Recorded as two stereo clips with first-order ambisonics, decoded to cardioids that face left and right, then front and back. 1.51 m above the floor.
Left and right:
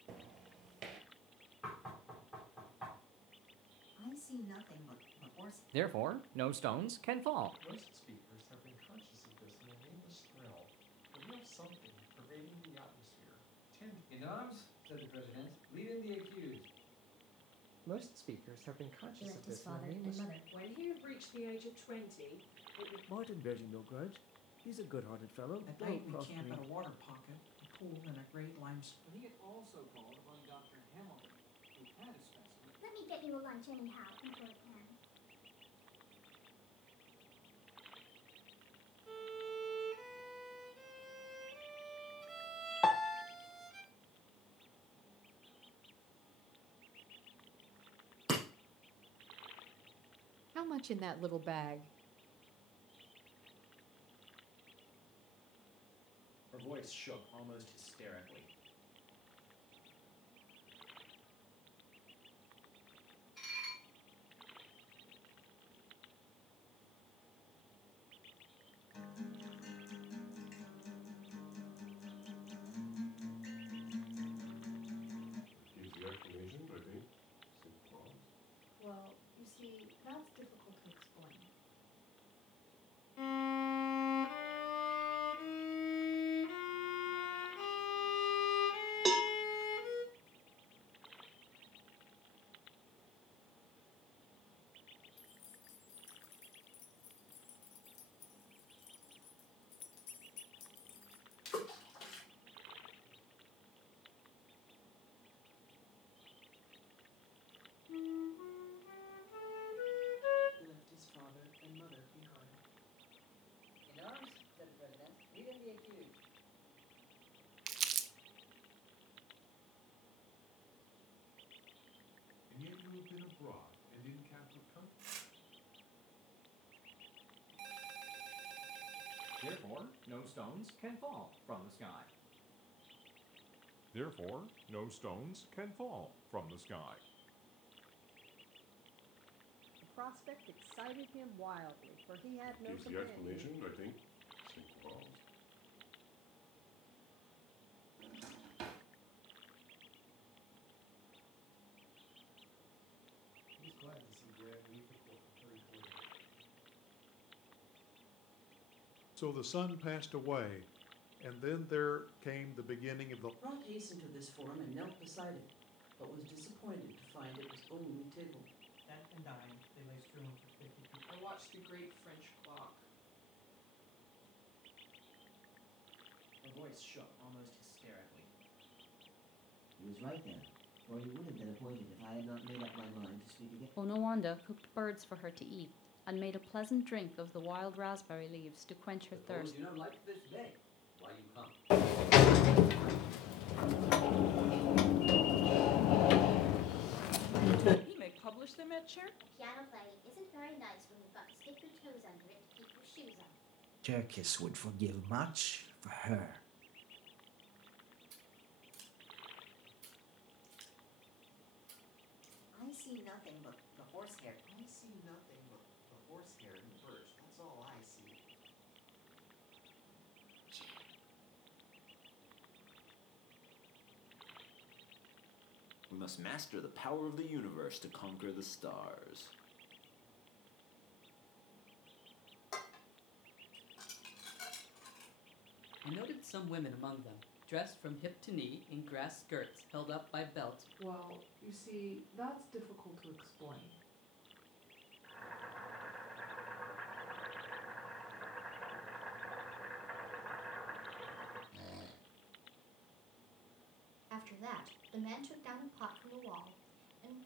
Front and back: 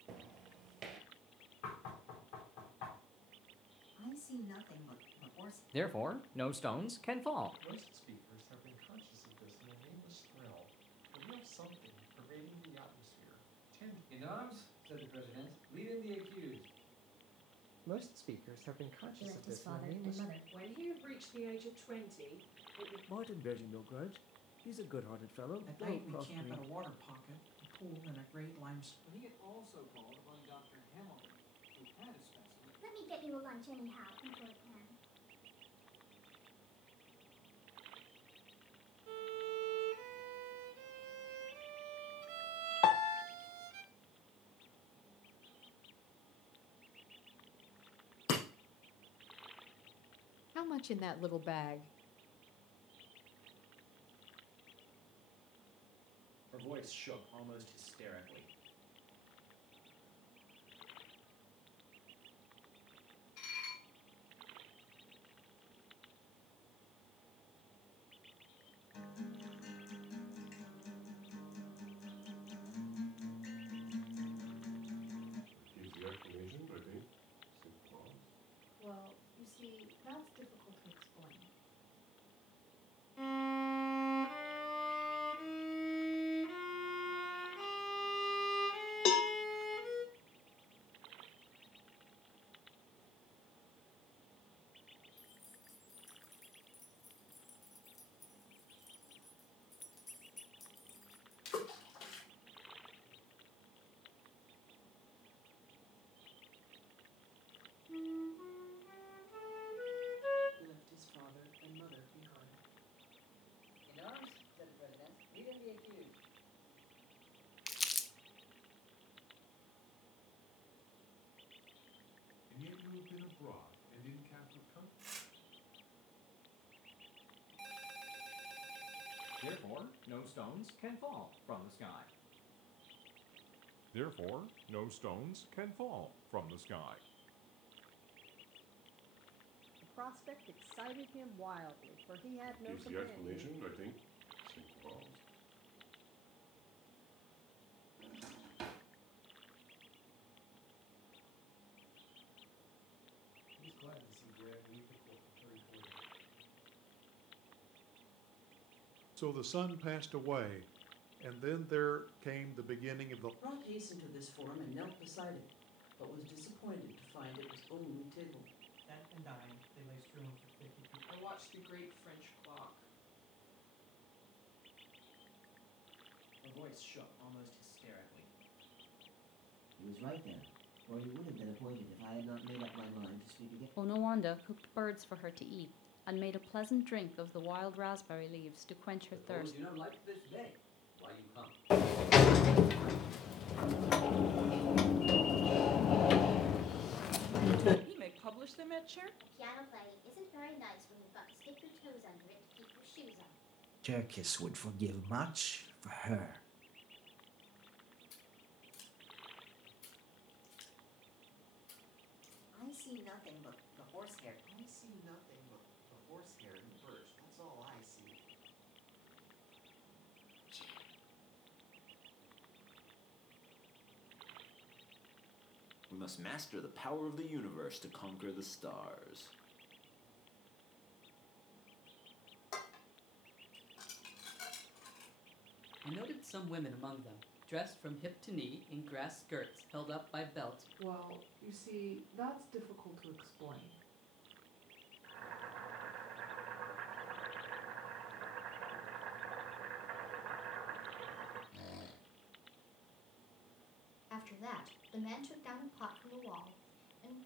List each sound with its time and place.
0.1 s footsteps: 130° right, 2 m
1.6 s knocking: 5° left, 4.5 m
4.0 s a man speaking: 20° left, 5.5 m
5.7 s a man speaking: 85° right, 0.8 m
7.6 s a man speaking: 175° left, 3 m
14.1 s a man speaking: 130° left, 4 m
17.9 s a man speaking: 145° right, 0.7 m
19.2 s a woman speaking: 175° right, 2.5 m
20.5 s a man speaking: 90° left, 3.5 m
23.1 s a man speaking: 55° left, 0.6 m
25.7 s a man speaking: 85° left, 2.5 m
29.1 s a man speaking: 40° right, 3.5 m
32.8 s a woman speaking: 100° left, 2.5 m
39.1 s a violin: 170° right, 0.8 m
42.8 s a piano: 15° left, 0.8 m
48.3 s breaking glass: 5° right, 4.5 m
50.5 s a woman speaking: 40° right, 0.6 m
56.5 s a man speaking: 150° left, 2.5 m
63.4 s dishes clattering: 10° left, 5.5 m
68.9 s a guitar: 35° left, 2 m
75.5 s a man speaking: 150° left, 2.5 m
78.8 s a woman speaking: 75° left, 4 m
83.2 s a violin: 80° left, 1.2 m
89.0 s a cowbell: 10° right, 1.0 m
95.2 s keys jangling: 75° left, 1.2 m
101.5 s a splash: 40° left, 3.5 m
107.9 s a flute: 85° left, 2.5 m
110.6 s a woman speaking: 165° left, 3 m
113.9 s a man speaking: 10° left, 5.5 m
117.7 s crumpling: 65° right, 0.7 m
122.5 s a man speaking: 40° left, 2.5 m
125.0 s tearing paper: 110° right, 1.5 m
127.6 s a ringtone: 100° right, 1.1 m
129.4 s a man speaking: straight ahead, 1.3 m
133.9 s a man speaking: 175° right, 0.6 m
139.8 s a woman speaking: 120° right, 0.6 m
142.4 s a man speaking: 115° left, 1.9 m
148.0 s a drawer: 125° right, 1.7 m
153.6 s a man speaking: straight ahead, 5.5 m
159.2 s a man speaking: 140° left, 0.9 m
163.4 s a woman speaking: straight ahead, 5 m
168.9 s a man speaking: 115° left, 4.5 m
171.1 s a woman speaking: 25° left, 3.5 m
176.4 s a man speaking: straight ahead, 3.5 m
179.8 s a man speaking: 160° right, 2 m
183.8 s a woman speaking: 30° left, 0.7 m
189.1 s a man speaking: 35° left, 4 m
191.7 s a sliding door: 55° left, 0.6 m
197.9 s a woman speaking: 130° left, 0.8 m
199.2 s a woman speaking: 25° left, 3.5 m
203.8 s a man speaking: 120° right, 0.9 m
208.1 s scissors: 45° right, 4 m
212.5 s a man speaking: 60° left, 3 m
214.4 s a man speaking: 135° left, 3.5 m
220.5 s whispering: 50° right, 2 m
225.9 s a man speaking: 80° left, 1.1 m
232.5 s dishes clattering: 40° left, 2.5 m
235.8 s a man speaking: 85° left, 1.5 m
240.8 s a woman speaking: 170° right, 2.0 m
245.0 s boiling: straight behind, 1.8 m
251.5 s a squeak: 10° left, 6 m
254.1 s a woman speaking: 60° right, 2.5 m